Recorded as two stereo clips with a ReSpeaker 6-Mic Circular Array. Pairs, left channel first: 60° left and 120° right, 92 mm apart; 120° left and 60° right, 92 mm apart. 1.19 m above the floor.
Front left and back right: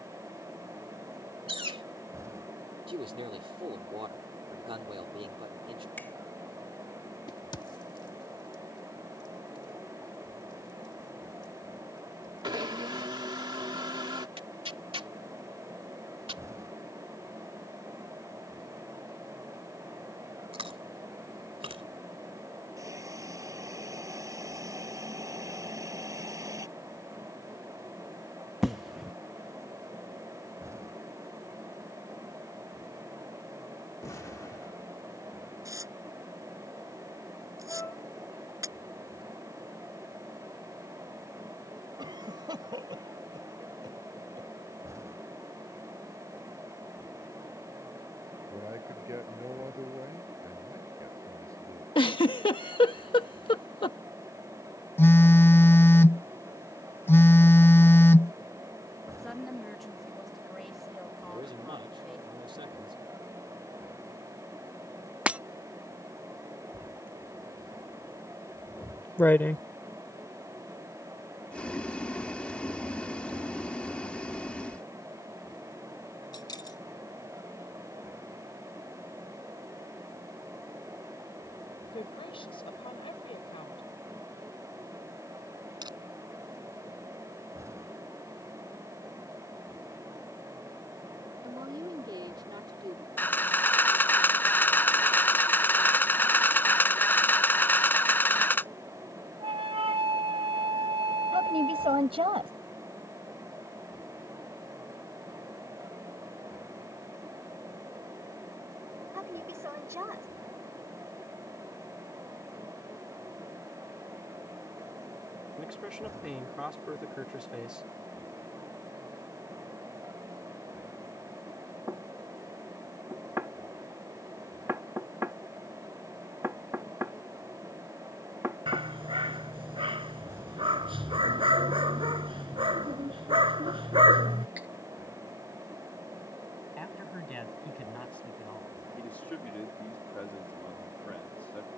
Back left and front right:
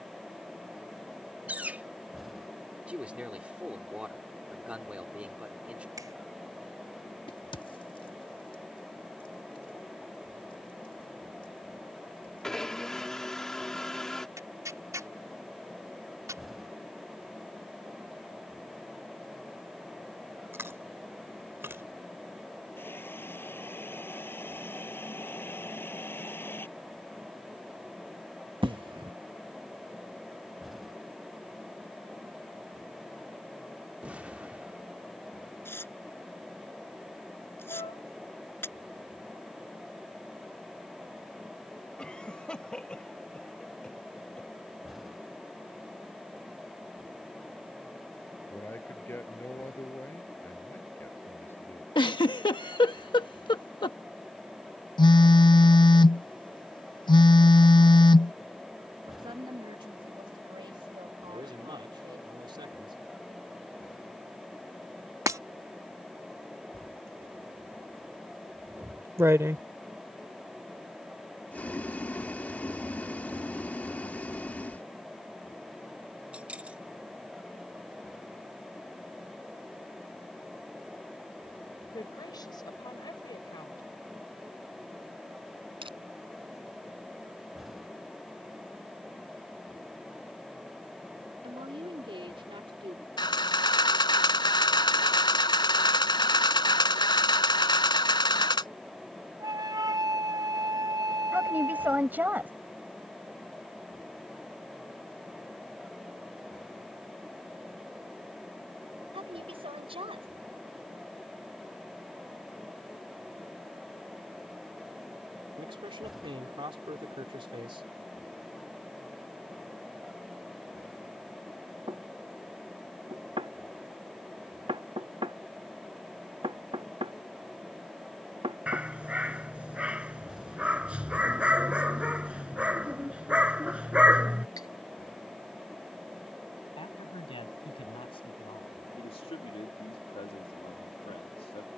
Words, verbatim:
She was nearly full of water, her gunwale being but an inch away. When I could get no other way, I might get from this loop. Sudden emergency was the Graceville call. There isn't much, only seconds. Writing. Good gracious, upon every account. And while you engage not to do... How can you be so unjust? How can you be so unjust? An expression of pain crossed Bertha Kircher's face. After her death, he could not sleep at all. He distributed these presents among his friends, such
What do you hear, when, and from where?
1.5 s a bird: 135° right
2.9 s a man speaking: 135° right
6.0 s a finger snap: 10° right
7.3 s a crack: 95° left
12.4 s a blender: 155° right
14.4 s tearing paper: 115° right
20.5 s chewing: 125° right
22.8 s a hiss: 175° right
28.6 s an explosion: 35° right
34.0 s an explosion: 15° left
35.6 s tearing paper: 175° right
37.7 s a flute: 120° left
42.0 s a cough: 160° right
48.5 s a man speaking: 175° right
52.0 s a giggle: 85° left
55.0 s a phone buzzing: 120° left
59.0 s a woman speaking: 30° right
61.3 s a man speaking: 90° right
65.3 s breaking glass: 55° right
66.7 s writing: 5° right
71.5 s boiling: 105° left
76.3 s keys jangling: 15° left
81.9 s a woman speaking: 80° left
85.8 s crushing: 80° right
91.4 s a woman speaking: 80° right
93.2 s a camera shutter: 125° left
99.4 s a flute: 105° right
101.3 s a woman speaking: 130° right
109.1 s a woman speaking: 60° right
115.6 s a man speaking: 40° right
121.9 s knocking: 60° right
128.7 s a dog barking: 140° right
134.6 s cutlery clinking: 165° left
136.8 s a man speaking: 135° left
139.0 s a man speaking: 135° left